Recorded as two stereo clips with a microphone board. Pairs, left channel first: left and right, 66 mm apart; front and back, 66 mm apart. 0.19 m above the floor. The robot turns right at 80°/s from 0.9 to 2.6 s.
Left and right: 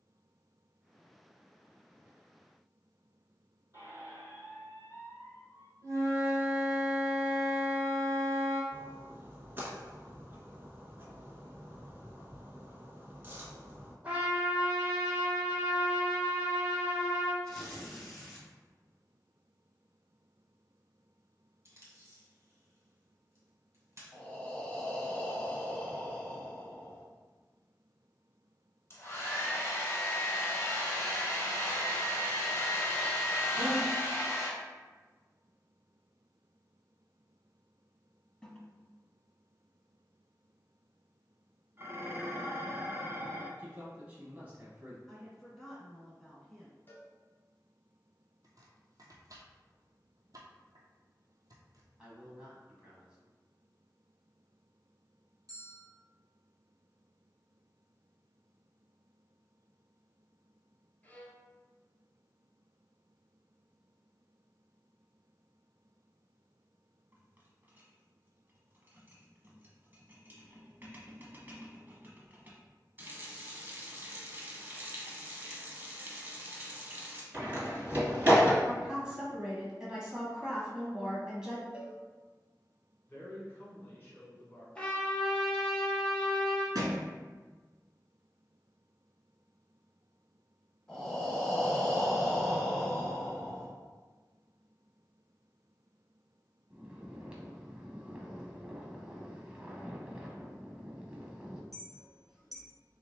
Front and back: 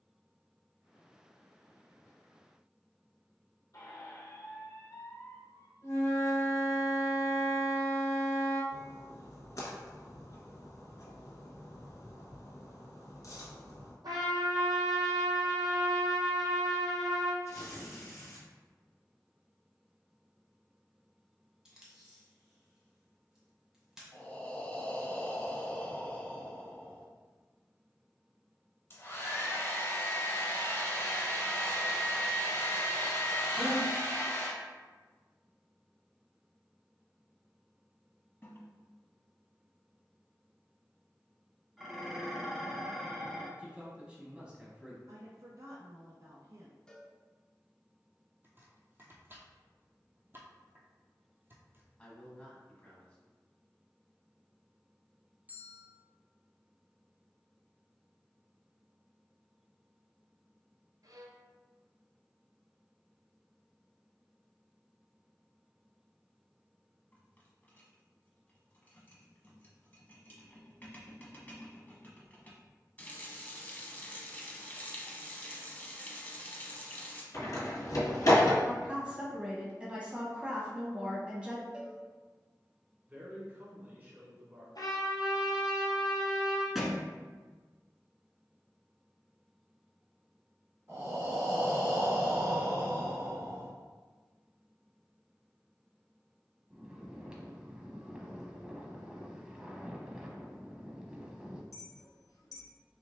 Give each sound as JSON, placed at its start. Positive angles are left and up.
{"t": 3.7, "sound": "a squeak", "azimuth_deg": -35, "distance_m": 1.2}
{"t": 5.8, "sound": "a flute", "azimuth_deg": -50, "distance_m": 1.9}
{"t": 8.7, "sound": "a splash", "azimuth_deg": -30, "distance_m": 1.1}
{"t": 14.0, "sound": "a trumpet", "azimuth_deg": -165, "distance_m": 1.8}
{"t": 17.4, "sound": "tearing paper", "azimuth_deg": 10, "distance_m": 1.9}
{"t": 21.6, "sound": "tape being pulled", "azimuth_deg": -105, "distance_m": 1.9}
{"t": 24.1, "sound": "breathing", "azimuth_deg": 45, "distance_m": 0.9}
{"t": 28.9, "sound": "a hair dryer", "azimuth_deg": 45, "distance_m": 1.3}
{"t": 33.5, "sound": "a gasp", "azimuth_deg": -110, "distance_m": 1.8}
{"t": 38.4, "sound": "a toilet flushing", "azimuth_deg": 20, "distance_m": 0.8}
{"t": 41.8, "sound": "dishes clattering", "azimuth_deg": -95, "distance_m": 1.0}
{"t": 43.6, "sound": "a man speaking", "azimuth_deg": -125, "distance_m": 1.0}
{"t": 45.1, "sound": "a woman speaking", "azimuth_deg": 175, "distance_m": 1.6}
{"t": 46.9, "sound": "a cowbell", "azimuth_deg": 70, "distance_m": 0.7}
{"t": 48.4, "sound": "chopping", "azimuth_deg": -120, "distance_m": 1.0}
{"t": 52.0, "sound": "a man speaking", "azimuth_deg": -35, "distance_m": 1.5}
{"t": 55.5, "sound": "a bell", "azimuth_deg": -115, "distance_m": 0.9}
{"t": 61.0, "sound": "a violin", "azimuth_deg": 155, "distance_m": 0.7}
{"t": 67.1, "sound": "a rattle", "azimuth_deg": -50, "distance_m": 1.0}
{"t": 73.0, "sound": "a running tap", "azimuth_deg": -50, "distance_m": 0.8}
{"t": 77.3, "sound": "a door slam", "azimuth_deg": -30, "distance_m": 1.8}
{"t": 78.7, "sound": "a woman speaking", "azimuth_deg": -150, "distance_m": 1.3}
{"t": 81.7, "sound": "a cowbell", "azimuth_deg": -125, "distance_m": 0.6}
{"t": 83.1, "sound": "a man speaking", "azimuth_deg": 130, "distance_m": 1.6}
{"t": 84.8, "sound": "a trumpet", "azimuth_deg": 15, "distance_m": 1.6}
{"t": 86.8, "sound": "a thud", "azimuth_deg": -95, "distance_m": 1.0}
{"t": 90.9, "sound": "breathing", "azimuth_deg": 160, "distance_m": 1.8}
{"t": 96.7, "sound": "snoring", "azimuth_deg": -135, "distance_m": 0.9}
{"t": 101.7, "sound": "a clink", "azimuth_deg": 0, "distance_m": 1.4}